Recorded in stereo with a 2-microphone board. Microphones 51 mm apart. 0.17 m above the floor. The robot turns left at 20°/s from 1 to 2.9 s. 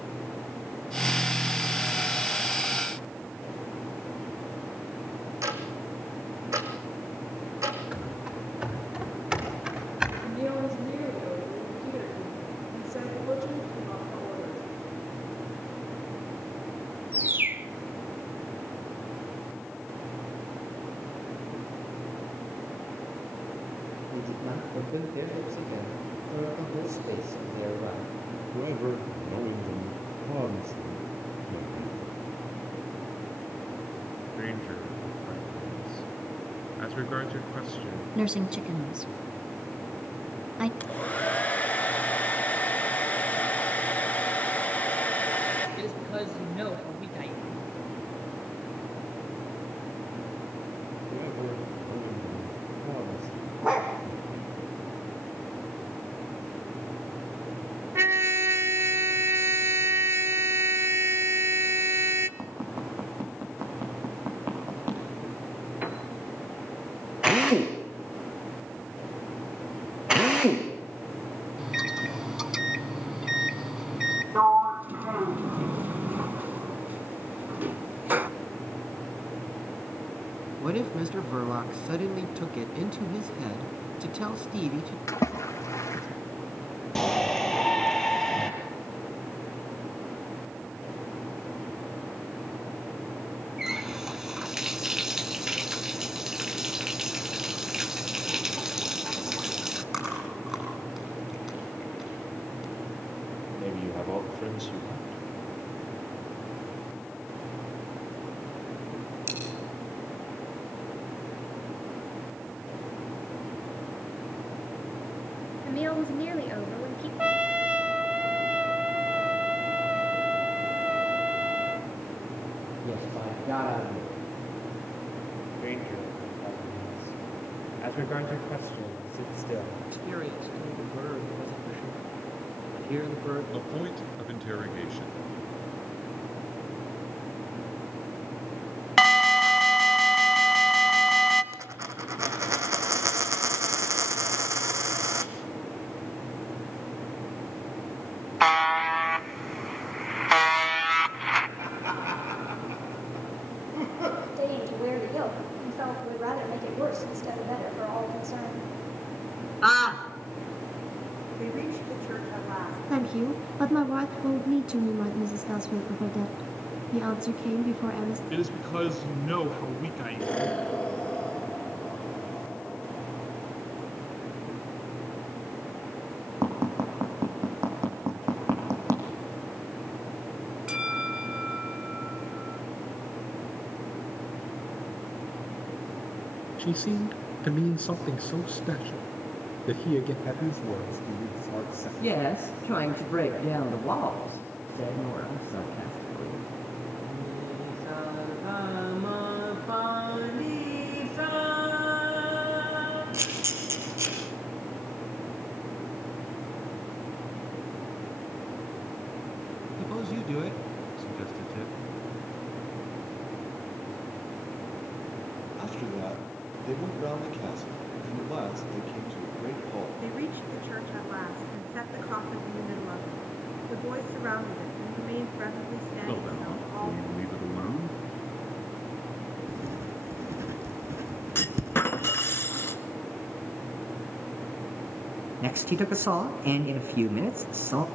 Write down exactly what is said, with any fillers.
We did not open their heads again throughout the whole space of their ride. However, knowing them honestly, Ranger, as regards your question, nursing chickens. I. Just because you know how weak I am. However, knowing them honestly. What if Mister Verloc suddenly took it into his head to tell Stevie to... Maybe you have all the friends you want. The meal was nearly over when people... Yes, by God I would. Ranger, protagonist. As regards your question, sit still. Experience told the bird was a fisherman. But here the bird... A point of interrogation. Staying to wear the yoke, he felt would rather make it worse instead of better for all concerned. Ah! They reached the church at last. Thank you, but my wife told me to remind Missus Ellsworth of her debt. The answer came before Emma's... It is because you know how weak I am. She seemed to mean something so special that he again... At whose words do you fart second? Yes, trying to break down the walls, said Nora sarcastically. Ni sa ga ma pa ni sa. Suppose you do it, suggested Tip. After that, they went round the castle, and at last they came to a great hall. They reached the church at last, and set the coffin in the middle of it. The boys surrounded it, and remained reverently standing. Well then, so Hawk, all... will you leave it alone? Next he took a saw, and in a few minutes, saw...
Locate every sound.
5.4 s ticking: 80° right, 2.5 m
7.9 s running footsteps: 25° right (ahead or behind), 7 m; by 10.1 s 15° right (ahead or behind), 7.5 m
10.2 s a woman speaking: 35° right (ahead or behind), 7.5 m
17.1 s a bird: 40° right (ahead or behind), 0.8 m
24.1 s a man speaking: 70° right (ahead or behind), 5 m
28.5 s a man speaking: 65° right (ahead or behind), 3 m
34.4 s a man speaking: 15° left (ahead or behind), 1.6 m
38.1 s a woman speaking: 20° right (ahead or behind), 1.3 m
40.8 s a hair dryer: 25° left (ahead or behind), 2.5 m
45.8 s a man speaking: 15° right (ahead or behind), 3 m
51.1 s a man speaking: 65° right (ahead or behind), 4.5 m
53.6 s a dog barking: 15° right (ahead or behind), 5 m
58.0 s a trumpet: 60° right (ahead or behind), 0.6 m
62.4 s tapping: 55° right (ahead or behind), 5.5 m
65.8 s a piano: 35° right (ahead or behind), 2 m
67.2 s a drill: 20° right (ahead or behind), 4 m
71.6 s a microwave: 10° right (ahead or behind), 0.9 m
74.3 s a sliding door: 35° right (ahead or behind), 0.6 m
80.6 s a man speaking: 20° right (ahead or behind), 1.4 m
85.1 s a splash: 80° left, 4.5 m
87.0 s a shout: 10° left (ahead or behind), 3.5 m
93.6 s a running tap: 10° right (ahead or behind), 1.0 m
99.9 s chewing: 10° right (ahead or behind), 9.5 m
103.6 s a man speaking: 10° right (ahead or behind), 4 m
109.3 s a dropped coin: 55° right (ahead or behind), 5 m
115.7 s a woman speaking: 25° left (ahead or behind), 2.5 m
117.2 s a trumpet: 25° right (ahead or behind), 0.7 m
122.8 s a man speaking: 40° right (ahead or behind), 5 m
125.6 s a man speaking: 45° left (ahead or behind), 4 m
129.9 s a man speaking: 30° right (ahead or behind), 1.8 m
133.5 s a man speaking: 5° left (ahead or behind), 1.8 m
139.0 s an alarm: 5° left (ahead or behind), 1.2 m
141.5 s a dropped coin: 75° right (ahead or behind), 1.2 m
148.4 s a buzzer: centre (ahead or behind), 0.7 m
151.6 s laughter: 65° right (ahead or behind), 5 m
154.4 s a woman speaking: 80° right, 7 m
159.6 s a scream: 5° left (ahead or behind), 2 m
161.4 s a woman speaking: 45° right (ahead or behind), 9 m
162.9 s a woman speaking: 20° right (ahead or behind), 1.3 m
168.3 s a man speaking: centre (ahead or behind), 2.0 m
170.2 s an explosion: 25° left (ahead or behind), 1.1 m
176.4 s tapping: 70° right (ahead or behind), 4 m
180.7 s a bell: 20° right (ahead or behind), 1.3 m
186.6 s a man speaking: 30° left (ahead or behind), 2 m
190.2 s a man speaking: 45° left (ahead or behind), 3.5 m
192.0 s a woman speaking: 45° left (ahead or behind), 1.9 m
197.0 s singing: 60° right (ahead or behind), 4 m
203.1 s a camera shutter: 60° right (ahead or behind), 5.5 m
209.8 s a man speaking: 10° left (ahead or behind), 1.2 m
215.6 s a man speaking: 5° right (ahead or behind), 4.5 m
220.0 s a woman speaking: 40° right (ahead or behind), 2.5 m
226.1 s a man speaking: 35° left (ahead or behind), 1.9 m
229.5 s writing: 60° right (ahead or behind), 1.1 m
231.3 s a clunk: 50° left (ahead or behind), 0.8 m
235.4 s a man speaking: 45° right (ahead or behind), 1.8 m